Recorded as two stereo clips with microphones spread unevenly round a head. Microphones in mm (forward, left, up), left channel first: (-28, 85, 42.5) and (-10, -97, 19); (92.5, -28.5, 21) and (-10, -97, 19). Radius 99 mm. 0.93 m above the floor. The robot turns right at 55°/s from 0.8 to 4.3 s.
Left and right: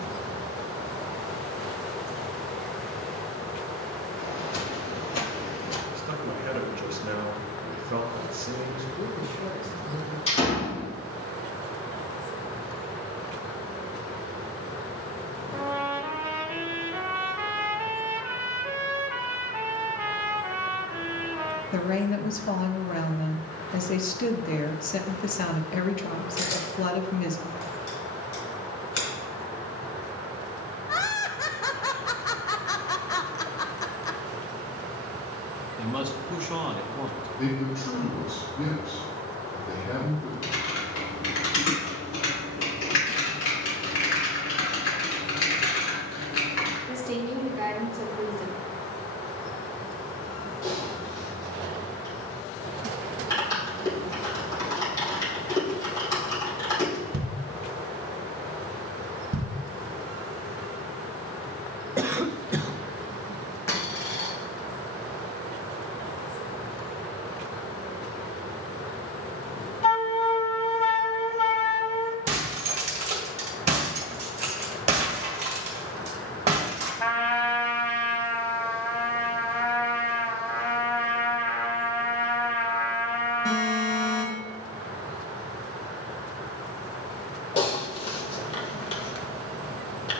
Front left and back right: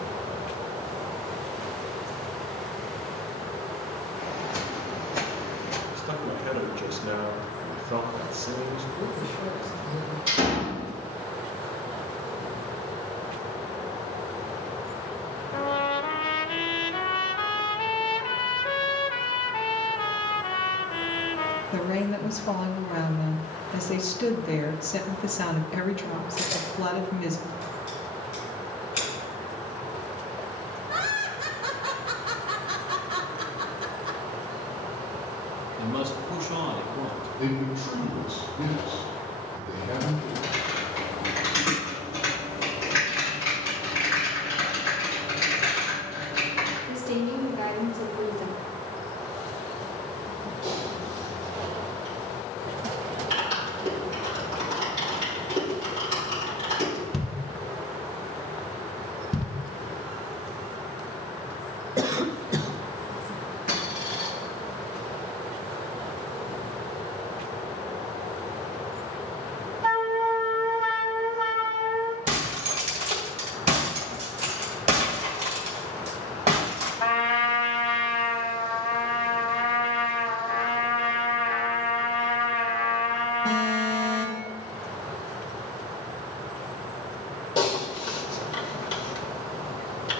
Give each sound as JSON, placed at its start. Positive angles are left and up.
{"t": 4.2, "sound": "footsteps", "azimuth_deg": 95, "distance_m": 2.5}
{"t": 5.9, "sound": "a man speaking", "azimuth_deg": -115, "distance_m": 1.1}
{"t": 8.9, "sound": "a man speaking", "azimuth_deg": 110, "distance_m": 2.5}
{"t": 10.3, "sound": "a door slam", "azimuth_deg": 155, "distance_m": 2.0}
{"t": 15.5, "sound": "a trumpet", "azimuth_deg": -10, "distance_m": 0.6}
{"t": 21.7, "sound": "a woman speaking", "azimuth_deg": 55, "distance_m": 0.7}
{"t": 26.4, "sound": "a camera shutter", "azimuth_deg": 85, "distance_m": 3.0}
{"t": 30.9, "sound": "laughter", "azimuth_deg": 170, "distance_m": 0.6}
{"t": 35.8, "sound": "a man speaking", "azimuth_deg": -160, "distance_m": 0.9}
{"t": 37.4, "sound": "a man speaking", "azimuth_deg": 170, "distance_m": 1.7}
{"t": 40.4, "sound": "typing on a keyboard", "azimuth_deg": 105, "distance_m": 2.5}
{"t": 46.9, "sound": "a woman speaking", "azimuth_deg": -155, "distance_m": 2.0}
{"t": 50.6, "sound": "typing on a keyboard", "azimuth_deg": 165, "distance_m": 2.5}
{"t": 57.1, "sound": "a thud", "azimuth_deg": -55, "distance_m": 0.7}
{"t": 62.0, "sound": "a cough", "azimuth_deg": -130, "distance_m": 0.6}
{"t": 63.7, "sound": "a dropped coin", "azimuth_deg": 170, "distance_m": 2.0}
{"t": 69.8, "sound": "a flute", "azimuth_deg": 150, "distance_m": 0.6}
{"t": 72.3, "sound": "breaking glass", "azimuth_deg": -135, "distance_m": 1.6}
{"t": 77.0, "sound": "a trumpet", "azimuth_deg": 35, "distance_m": 0.9}
{"t": 83.5, "sound": "an alarm", "azimuth_deg": 165, "distance_m": 1.5}
{"t": 87.6, "sound": "typing on a keyboard", "azimuth_deg": 65, "distance_m": 0.7}